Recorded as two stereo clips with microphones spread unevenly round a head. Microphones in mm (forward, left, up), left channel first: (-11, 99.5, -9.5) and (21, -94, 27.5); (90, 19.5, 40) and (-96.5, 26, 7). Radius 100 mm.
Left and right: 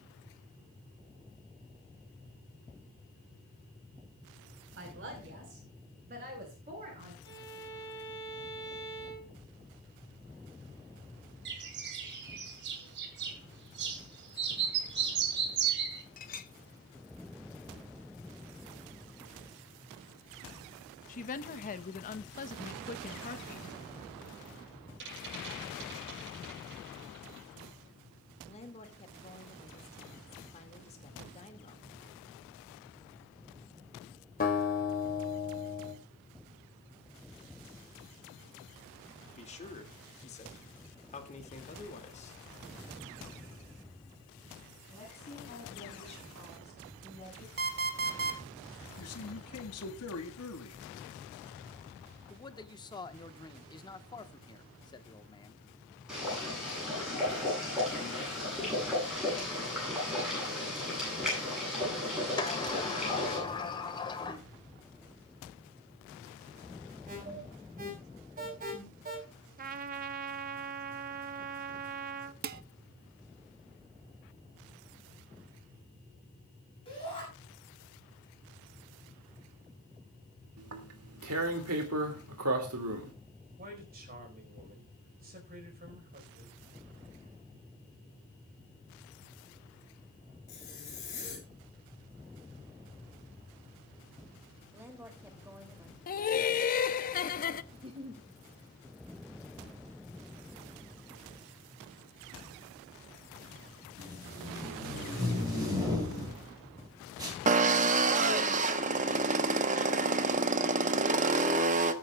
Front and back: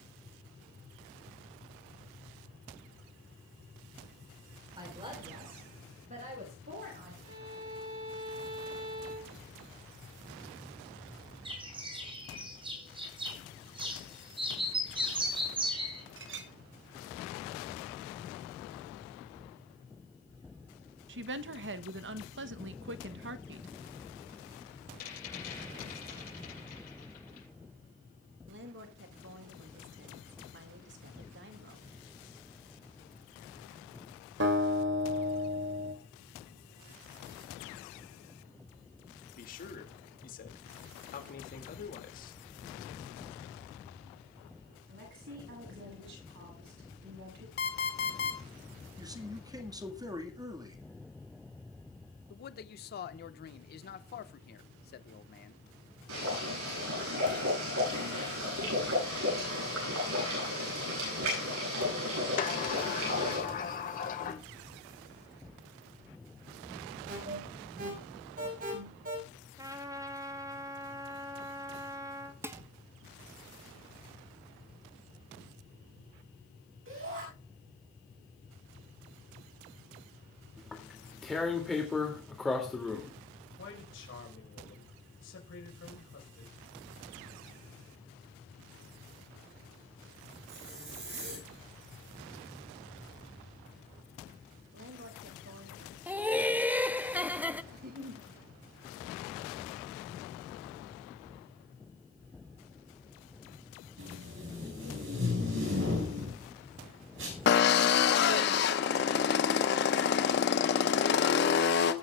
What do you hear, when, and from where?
4.8 s a woman speaking: 115° right, 5.5 m; by 7.1 s 145° right, 6.5 m
7.2 s a violin: 175° left, 9 m
11.4 s a bird: 115° right, 2.5 m
16.2 s a clink: 150° left, 1.1 m
21.1 s a woman speaking: 150° left, 0.9 m
25.0 s a rattle: 50° right, 6.5 m
28.5 s a woman speaking: 160° left, 2 m
34.4 s a guitar: 150° left, 2.5 m
39.4 s a man speaking: 45° left, 2.5 m
44.9 s a woman speaking: 160° left, 8.5 m
47.6 s an alarm clock: 40° right, 2 m
49.0 s a man speaking: 105° left, 1.8 m
52.3 s a man speaking: 35° left, 1.2 m
56.1 s boiling: 165° right, 9.5 m
62.4 s a sliding door: 30° left, 1.5 m
67.1 s an alarm: 135° right, 6.5 m
69.6 s a trumpet: 105° right, 0.8 m
72.4 s dishes clattering: 100° right, 0.5 m
76.8 s a shout: 165° left, 7.5 m
80.6 s tearing paper: 90° right, 2.5 m
83.6 s a man speaking: 35° right, 4.5 m
90.5 s a zipper: 155° left, 8.5 m
94.7 s a woman speaking: 160° right, 3 m
96.1 s laughter: 105° left, 0.7 m
97.7 s a giggle: 145° right, 1.5 m
104.0 s tape being pulled: 155° right, 6 m
107.5 s a drill: 35° right, 1.1 m